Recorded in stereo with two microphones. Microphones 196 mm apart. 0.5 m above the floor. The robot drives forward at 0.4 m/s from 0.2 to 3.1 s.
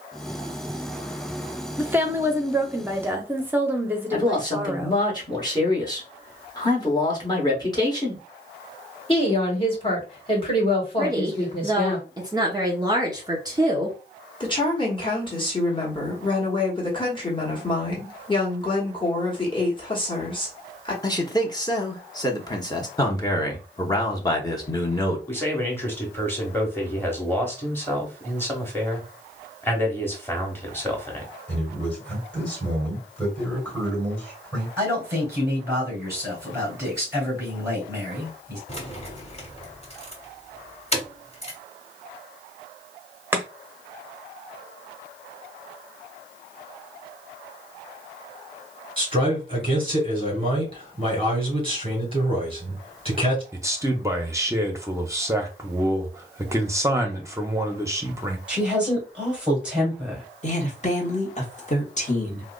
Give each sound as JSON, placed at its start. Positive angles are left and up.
{"t": 1.8, "sound": "a woman speaking", "side_deg": -10, "distance_m": 0.7}
{"t": 4.1, "sound": "a man speaking", "side_deg": 20, "distance_m": 1.3}
{"t": 9.1, "sound": "a woman speaking", "side_deg": 25, "distance_m": 1.8}
{"t": 11.0, "sound": "a woman speaking", "side_deg": -20, "distance_m": 1.1}
{"t": 14.4, "sound": "a woman speaking", "side_deg": 25, "distance_m": 1.3}
{"t": 21.0, "sound": "a man speaking", "side_deg": 20, "distance_m": 0.7}
{"t": 23.0, "sound": "a man speaking", "side_deg": 20, "distance_m": 0.8}
{"t": 25.3, "sound": "a man speaking", "side_deg": 10, "distance_m": 1.1}
{"t": 31.5, "sound": "a man speaking", "side_deg": 5, "distance_m": 3.0}
{"t": 34.8, "sound": "a man speaking", "side_deg": -15, "distance_m": 2.5}
{"t": 38.7, "sound": "keys jangling", "side_deg": 35, "distance_m": 1.1}
{"t": 43.3, "sound": "chopping", "side_deg": -10, "distance_m": 1.0}
{"t": 49.0, "sound": "a man speaking", "side_deg": -30, "distance_m": 2.5}
{"t": 53.5, "sound": "a man speaking", "side_deg": -15, "distance_m": 0.7}
{"t": 58.5, "sound": "a woman speaking", "side_deg": -5, "distance_m": 2.5}
{"t": 60.4, "sound": "a woman speaking", "side_deg": 40, "distance_m": 1.0}